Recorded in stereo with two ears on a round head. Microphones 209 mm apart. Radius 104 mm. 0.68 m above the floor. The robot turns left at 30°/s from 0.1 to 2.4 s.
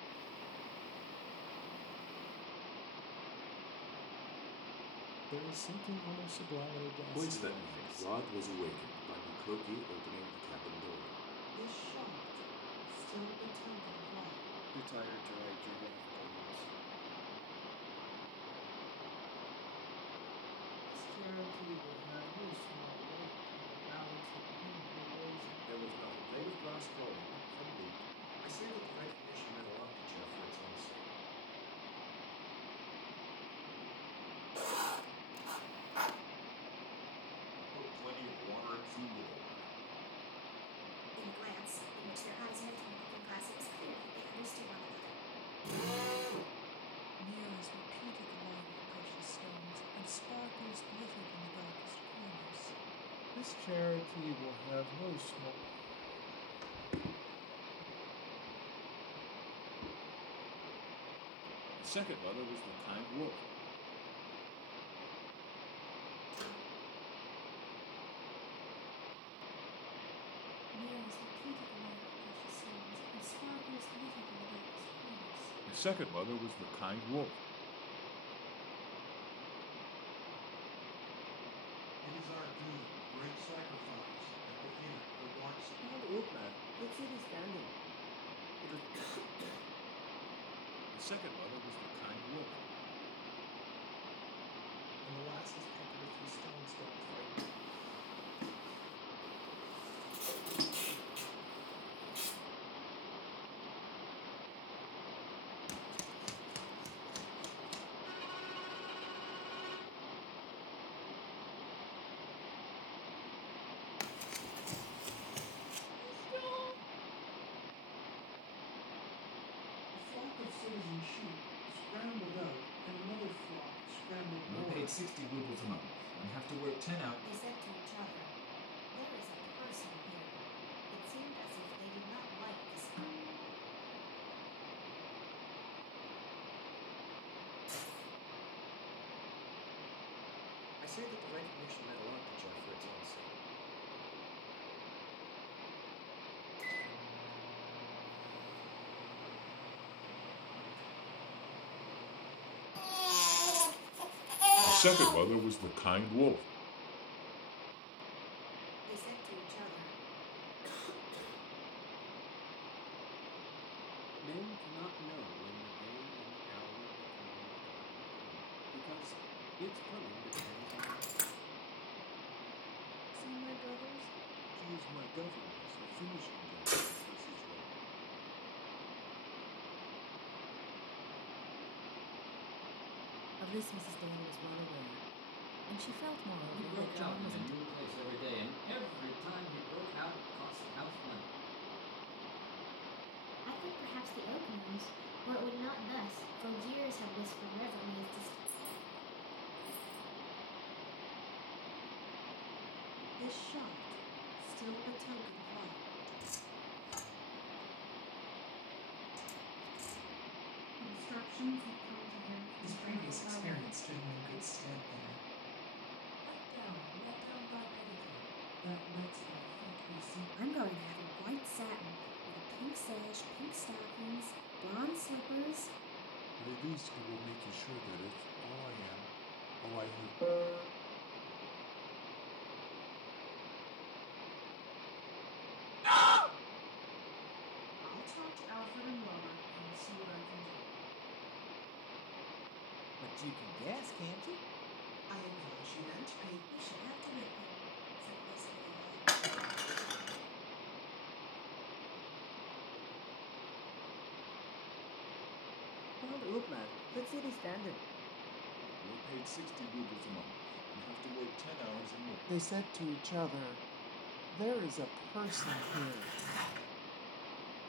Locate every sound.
5.3 s a man speaking: 25° left (ahead or behind), 0.5 m
7.1 s a man speaking: 10° right (ahead or behind), 1.2 m
11.6 s a woman speaking: 75° right (ahead or behind), 2.5 m
14.7 s a man speaking: 35° right (ahead or behind), 1.1 m
20.9 s a man speaking: 55° right (ahead or behind), 3 m
25.7 s a man speaking: 65° right (ahead or behind), 1.7 m
28.4 s a man speaking: 50° right (ahead or behind), 6 m
34.5 s writing: 25° right (ahead or behind), 0.9 m
37.7 s a man speaking: 65° right (ahead or behind), 3.5 m
41.2 s a woman speaking: 45° right (ahead or behind), 2.5 m
45.6 s a drill: 60° right (ahead or behind), 6 m
47.2 s a woman speaking: 35° left (ahead or behind), 0.8 m
53.4 s a man speaking: 35° left (ahead or behind), 0.8 m
55.6 s footsteps: 25° right (ahead or behind), 1.0 m; by 61.6 s 75° right (ahead or behind), 4 m
61.8 s a man speaking: 30° right (ahead or behind), 0.9 m
66.3 s a microwave: 65° right (ahead or behind), 2.0 m
70.7 s a woman speaking: 70° right (ahead or behind), 4.5 m
75.7 s a man speaking: 5° right (ahead or behind), 0.5 m
82.0 s a man speaking: 65° right (ahead or behind), 2.5 m
85.8 s a man speaking: 25° right (ahead or behind), 1.2 m
88.9 s a cough: 60° right (ahead or behind), 5 m
90.9 s a man speaking: 40° right (ahead or behind), 0.8 m
95.0 s a woman speaking: 15° right (ahead or behind), 3 m
97.4 s a squeak: 65° right (ahead or behind), 1.8 m
100.1 s tape being pulled: 25° right (ahead or behind), 4.5 m
105.7 s footsteps: 15° left (ahead or behind), 0.6 m; by 107.9 s 25° right (ahead or behind), 1.6 m
108.0 s a violin: 70° right (ahead or behind), 3 m
114.0 s running footsteps: 15° left (ahead or behind), 0.6 m; by 115.8 s 35° right (ahead or behind), 1.1 m
115.9 s crying: 30° right (ahead or behind), 1.1 m
119.9 s a woman speaking: 30° right (ahead or behind), 2.5 m
124.5 s a man speaking: 5° right (ahead or behind), 3.5 m
127.2 s a woman speaking: 65° right (ahead or behind), 3 m
133.0 s a snare drum: 55° right (ahead or behind), 2.5 m
137.7 s a gunshot: 15° right (ahead or behind), 4 m
140.8 s a man speaking: 40° right (ahead or behind), 1.6 m
146.6 s a microwave: centre (ahead or behind), 3.5 m
152.8 s a baby crying: 10° left (ahead or behind), 1.8 m
154.7 s a man speaking: 35° left (ahead or behind), 0.8 m
158.9 s a woman speaking: 40° right (ahead or behind), 2.5 m
160.6 s a cough: 50° right (ahead or behind), 6.5 m
164.2 s a man speaking: 15° left (ahead or behind), 0.7 m
170.3 s a dropped coin: 20° right (ahead or behind), 1.7 m
173.1 s a woman speaking: 20° right (ahead or behind), 1.0 m
174.6 s a man speaking: 25° right (ahead or behind), 0.9 m
176.7 s a gunshot: 70° right (ahead or behind), 2.5 m
183.4 s a woman speaking: 45° right (ahead or behind), 0.7 m
186.5 s a man speaking: 60° right (ahead or behind), 4 m
193.4 s a woman speaking: 60° right (ahead or behind), 3 m
198.5 s keys jangling: 10° right (ahead or behind), 3 m
203.2 s a woman speaking: 55° right (ahead or behind), 1.4 m
206.1 s a cupboard door: 10° left (ahead or behind), 1.2 m
210.8 s a woman speaking: 40° right (ahead or behind), 1.7 m
212.6 s a woman speaking: 35° right (ahead or behind), 2.5 m
216.2 s a woman speaking: 55° right (ahead or behind), 2.5 m
220.4 s a woman speaking: 40° right (ahead or behind), 1.0 m
226.4 s a man speaking: 20° left (ahead or behind), 1.2 m
230.2 s a piano: 15° right (ahead or behind), 1.0 m
235.8 s a scream: 25° right (ahead or behind), 0.7 m
237.8 s a woman speaking: 65° right (ahead or behind), 4 m
243.0 s a man speaking: 15° left (ahead or behind), 0.6 m
245.1 s a woman speaking: 35° right (ahead or behind), 5.5 m
246.5 s a woman speaking: 70° right (ahead or behind), 4.5 m
249.1 s breaking glass: centre (ahead or behind), 1.8 m
256.0 s a man speaking: 5° left (ahead or behind), 0.6 m
258.8 s a man speaking: 25° left (ahead or behind), 0.8 m
262.3 s a woman speaking: 20° right (ahead or behind), 0.5 m
265.2 s a zipper: 50° right (ahead or behind), 5.5 m